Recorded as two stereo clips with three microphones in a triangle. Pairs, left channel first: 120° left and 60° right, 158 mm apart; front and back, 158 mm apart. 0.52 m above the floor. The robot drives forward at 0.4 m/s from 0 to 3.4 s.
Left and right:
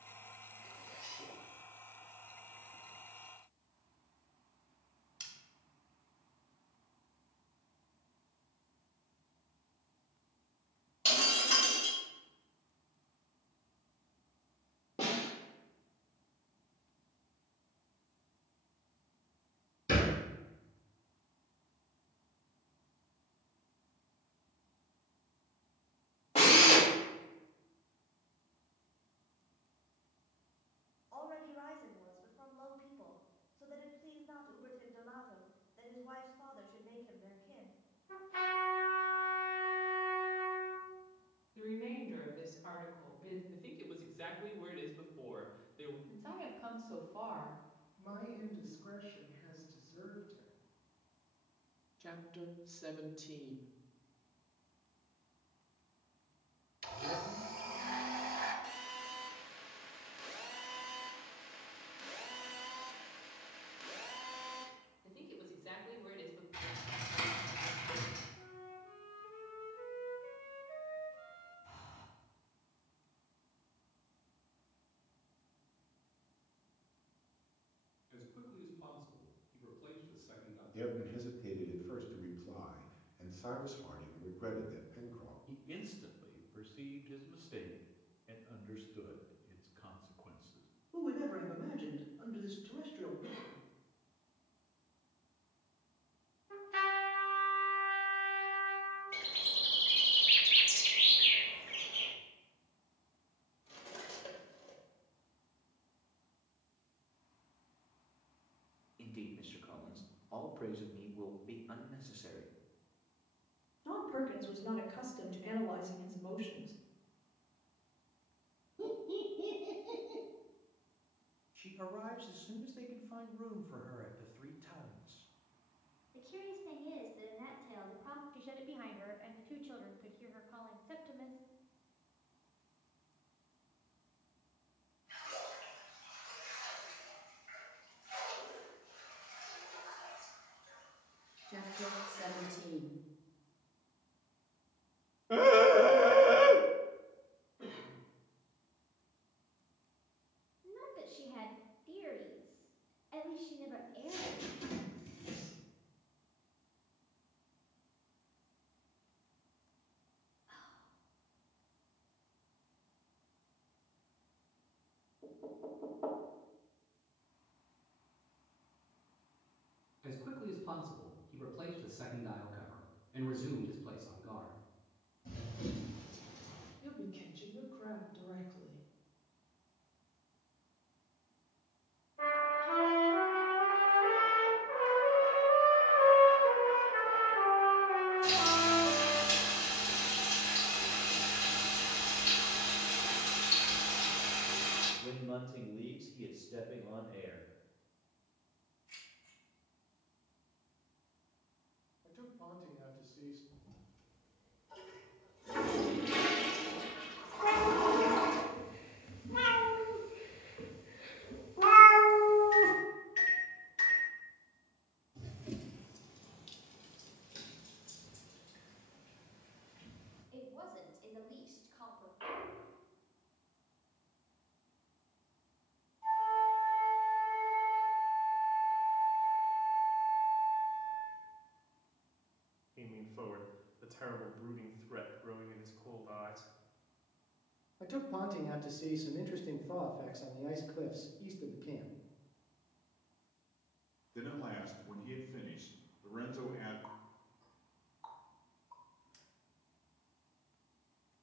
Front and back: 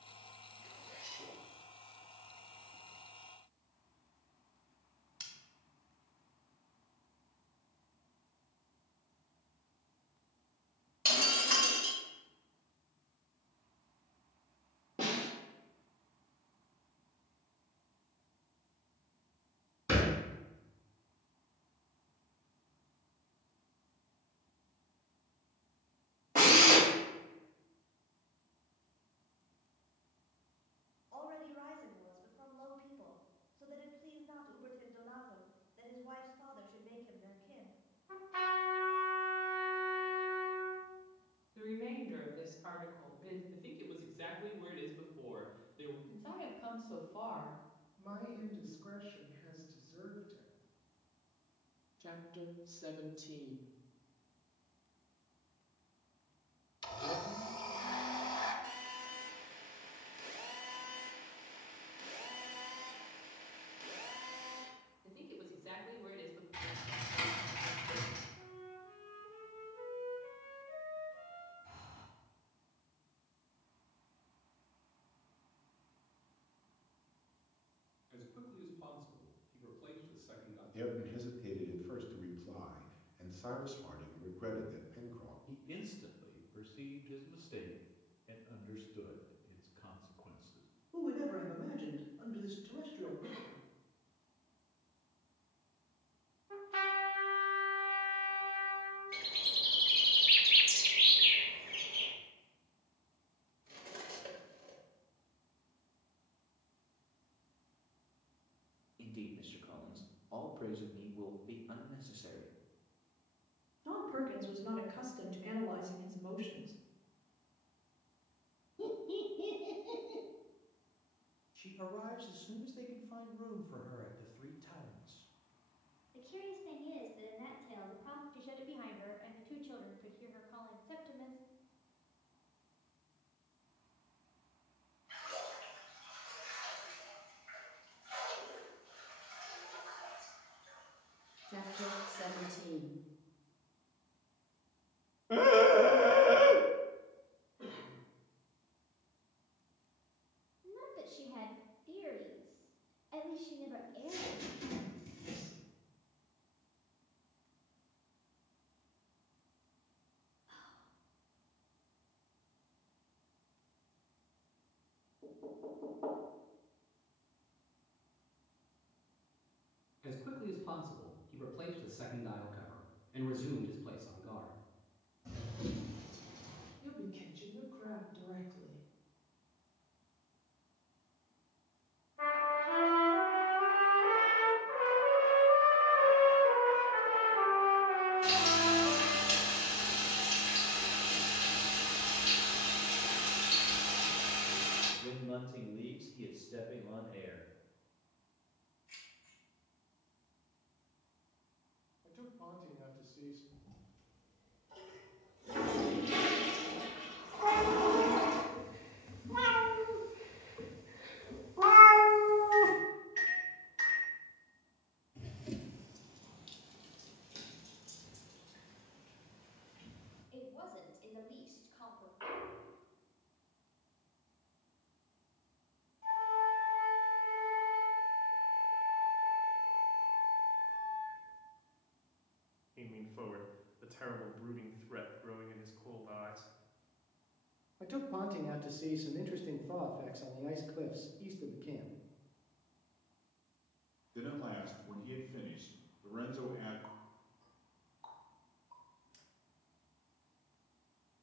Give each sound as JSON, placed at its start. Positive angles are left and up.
{"t": 0.6, "sound": "a zipper", "azimuth_deg": 95, "distance_m": 2.0}
{"t": 5.2, "sound": "scissors", "azimuth_deg": -120, "distance_m": 0.7}
{"t": 11.1, "sound": "breaking glass", "azimuth_deg": 160, "distance_m": 1.3}
{"t": 15.0, "sound": "a snare drum", "azimuth_deg": 155, "distance_m": 1.2}
{"t": 19.9, "sound": "a thud", "azimuth_deg": 105, "distance_m": 1.3}
{"t": 26.4, "sound": "a drill", "azimuth_deg": 160, "distance_m": 1.9}
{"t": 31.1, "sound": "a woman speaking", "azimuth_deg": -170, "distance_m": 1.2}
{"t": 38.1, "sound": "a trumpet", "azimuth_deg": 125, "distance_m": 2.0}
{"t": 41.5, "sound": "a woman speaking", "azimuth_deg": 130, "distance_m": 2.0}
{"t": 43.5, "sound": "a man speaking", "azimuth_deg": -155, "distance_m": 1.3}
{"t": 46.1, "sound": "a woman speaking", "azimuth_deg": -10, "distance_m": 0.9}
{"t": 48.0, "sound": "a woman speaking", "azimuth_deg": 135, "distance_m": 2.0}
{"t": 52.0, "sound": "a woman speaking", "azimuth_deg": -155, "distance_m": 0.7}
{"t": 56.8, "sound": "a blender", "azimuth_deg": -60, "distance_m": 0.6}
{"t": 58.6, "sound": "a phone buzzing", "azimuth_deg": -150, "distance_m": 0.7}
{"t": 65.0, "sound": "a man speaking", "azimuth_deg": 135, "distance_m": 1.3}
{"t": 66.5, "sound": "typing on a keyboard", "azimuth_deg": 145, "distance_m": 2.0}
{"t": 68.4, "sound": "a flute", "azimuth_deg": 140, "distance_m": 0.8}
{"t": 71.6, "sound": "breathing", "azimuth_deg": 165, "distance_m": 1.6}
{"t": 78.1, "sound": "a man speaking", "azimuth_deg": 130, "distance_m": 2.0}
{"t": 80.7, "sound": "a man speaking", "azimuth_deg": 95, "distance_m": 0.9}
{"t": 85.5, "sound": "a man speaking", "azimuth_deg": -15, "distance_m": 0.8}
{"t": 90.9, "sound": "a man speaking", "azimuth_deg": -135, "distance_m": 1.4}
{"t": 93.2, "sound": "a cough", "azimuth_deg": 115, "distance_m": 1.8}
{"t": 96.5, "sound": "a trumpet", "azimuth_deg": 130, "distance_m": 0.9}
{"t": 99.1, "sound": "a bird", "azimuth_deg": -165, "distance_m": 0.6}
{"t": 103.7, "sound": "cutlery clinking", "azimuth_deg": 170, "distance_m": 0.9}
{"t": 109.0, "sound": "a man speaking", "azimuth_deg": -165, "distance_m": 0.8}
{"t": 113.8, "sound": "a woman speaking", "azimuth_deg": 160, "distance_m": 1.1}
{"t": 118.8, "sound": "laughter", "azimuth_deg": -15, "distance_m": 1.2}
{"t": 121.5, "sound": "a man speaking", "azimuth_deg": 5, "distance_m": 0.7}
{"t": 126.1, "sound": "a woman speaking", "azimuth_deg": -10, "distance_m": 0.9}
{"t": 128.3, "sound": "a woman speaking", "azimuth_deg": 10, "distance_m": 0.7}
{"t": 135.1, "sound": "a splash", "azimuth_deg": 125, "distance_m": 1.6}
{"t": 141.5, "sound": "a woman speaking", "azimuth_deg": -115, "distance_m": 1.4}
{"t": 145.3, "sound": "a scream", "azimuth_deg": -120, "distance_m": 0.7}
{"t": 147.6, "sound": "a cough", "azimuth_deg": -140, "distance_m": 1.7}
{"t": 150.6, "sound": "a woman speaking", "azimuth_deg": -175, "distance_m": 0.8}
{"t": 153.8, "sound": "tape being pulled", "azimuth_deg": 165, "distance_m": 2.0}
{"t": 160.5, "sound": "whispering", "azimuth_deg": -165, "distance_m": 1.6}
{"t": 165.2, "sound": "knocking", "azimuth_deg": -140, "distance_m": 1.1}
{"t": 170.0, "sound": "a man speaking", "azimuth_deg": -70, "distance_m": 1.2}
{"t": 175.2, "sound": "running footsteps", "azimuth_deg": 115, "distance_m": 1.0}
{"t": 176.8, "sound": "a woman speaking", "azimuth_deg": 155, "distance_m": 1.5}
{"t": 182.2, "sound": "a trumpet", "azimuth_deg": 150, "distance_m": 1.7}
{"t": 188.2, "sound": "frying", "azimuth_deg": 180, "distance_m": 1.5}
{"t": 195.0, "sound": "a man speaking", "azimuth_deg": -105, "distance_m": 0.8}
{"t": 198.9, "sound": "keys jangling", "azimuth_deg": 180, "distance_m": 1.6}
{"t": 202.0, "sound": "a man speaking", "azimuth_deg": 135, "distance_m": 1.3}
{"t": 203.5, "sound": "a toilet flushing", "azimuth_deg": -150, "distance_m": 1.0}
{"t": 207.4, "sound": "a cat meowing", "azimuth_deg": 115, "distance_m": 0.7}
{"t": 212.5, "sound": "a microwave", "azimuth_deg": 150, "distance_m": 1.0}
{"t": 215.2, "sound": "running footsteps", "azimuth_deg": -65, "distance_m": 0.5}
{"t": 220.3, "sound": "a woman speaking", "azimuth_deg": -10, "distance_m": 0.9}
{"t": 222.2, "sound": "a clunk", "azimuth_deg": -110, "distance_m": 0.6}
{"t": 226.0, "sound": "a flute", "azimuth_deg": -140, "distance_m": 1.7}
{"t": 232.8, "sound": "a man speaking", "azimuth_deg": -105, "distance_m": 0.8}
{"t": 237.8, "sound": "a man speaking", "azimuth_deg": 120, "distance_m": 0.7}
{"t": 244.2, "sound": "a man speaking", "azimuth_deg": 165, "distance_m": 0.9}
{"t": 246.8, "sound": "a running tap", "azimuth_deg": -130, "distance_m": 1.5}